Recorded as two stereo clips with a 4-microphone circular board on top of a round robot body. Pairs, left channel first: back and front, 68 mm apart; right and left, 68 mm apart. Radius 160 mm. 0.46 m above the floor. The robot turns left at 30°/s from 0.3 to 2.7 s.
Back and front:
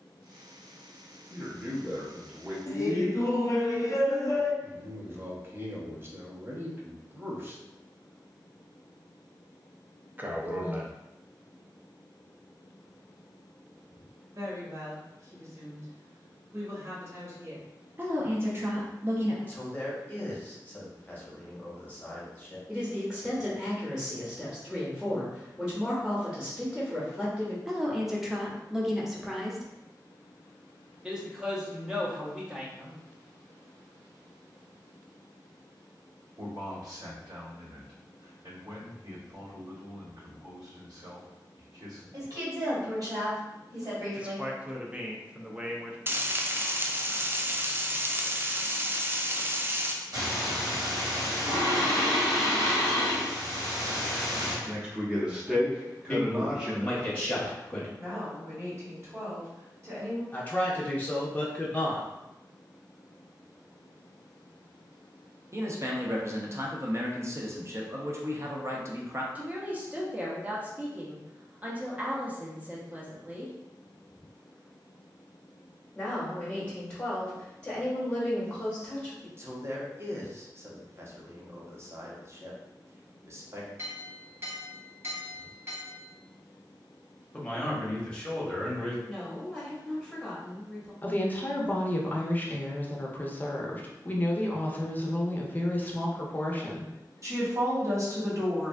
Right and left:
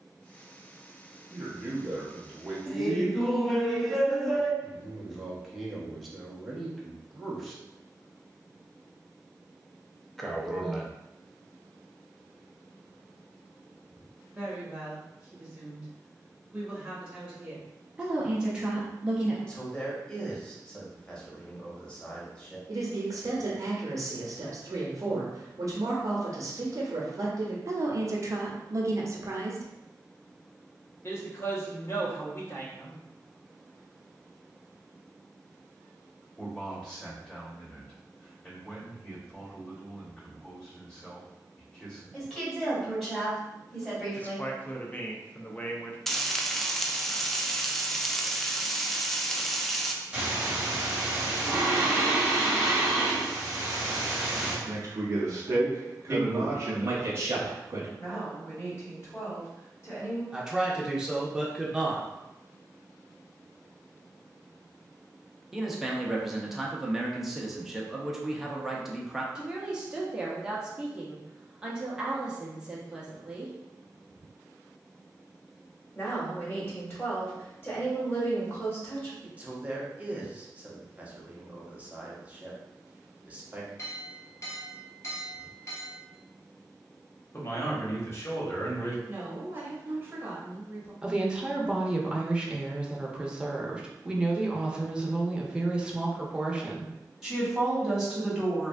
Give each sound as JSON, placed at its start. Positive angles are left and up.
{"t": 1.3, "sound": "a man speaking", "azimuth_deg": 45, "distance_m": 1.2}
{"t": 2.7, "sound": "laughter", "azimuth_deg": -175, "distance_m": 0.9}
{"t": 4.6, "sound": "a man speaking", "azimuth_deg": 0, "distance_m": 1.1}
{"t": 10.2, "sound": "a man speaking", "azimuth_deg": -5, "distance_m": 0.8}
{"t": 14.3, "sound": "a woman speaking", "azimuth_deg": 15, "distance_m": 1.6}
{"t": 18.0, "sound": "a woman speaking", "azimuth_deg": 20, "distance_m": 0.8}
{"t": 19.5, "sound": "a man speaking", "azimuth_deg": -145, "distance_m": 1.3}
{"t": 22.7, "sound": "a man speaking", "azimuth_deg": 80, "distance_m": 1.0}
{"t": 27.7, "sound": "a woman speaking", "azimuth_deg": 85, "distance_m": 0.9}
{"t": 31.0, "sound": "a man speaking", "azimuth_deg": -75, "distance_m": 0.9}
{"t": 36.4, "sound": "a man speaking", "azimuth_deg": -5, "distance_m": 1.5}
{"t": 42.1, "sound": "a woman speaking", "azimuth_deg": 0, "distance_m": 1.9}
{"t": 44.1, "sound": "a man speaking", "azimuth_deg": -50, "distance_m": 0.7}
{"t": 46.1, "sound": "frying", "azimuth_deg": -5, "distance_m": 0.6}
{"t": 50.1, "sound": "breathing", "azimuth_deg": 10, "distance_m": 1.7}
{"t": 54.6, "sound": "a man speaking", "azimuth_deg": 75, "distance_m": 0.8}
{"t": 56.1, "sound": "a man speaking", "azimuth_deg": 120, "distance_m": 0.9}
{"t": 58.0, "sound": "a woman speaking", "azimuth_deg": -40, "distance_m": 1.8}
{"t": 60.3, "sound": "a man speaking", "azimuth_deg": 160, "distance_m": 0.7}
{"t": 65.5, "sound": "a man speaking", "azimuth_deg": 5, "distance_m": 0.8}
{"t": 69.3, "sound": "a woman speaking", "azimuth_deg": 25, "distance_m": 1.0}
{"t": 76.0, "sound": "a woman speaking", "azimuth_deg": -115, "distance_m": 1.3}
{"t": 79.4, "sound": "a man speaking", "azimuth_deg": 30, "distance_m": 1.0}
{"t": 83.8, "sound": "a clink", "azimuth_deg": -50, "distance_m": 1.3}
{"t": 87.3, "sound": "a man speaking", "azimuth_deg": -110, "distance_m": 1.2}
{"t": 89.1, "sound": "a woman speaking", "azimuth_deg": 95, "distance_m": 1.3}
{"t": 91.0, "sound": "a woman speaking", "azimuth_deg": 150, "distance_m": 0.8}
{"t": 97.2, "sound": "a woman speaking", "azimuth_deg": 10, "distance_m": 1.7}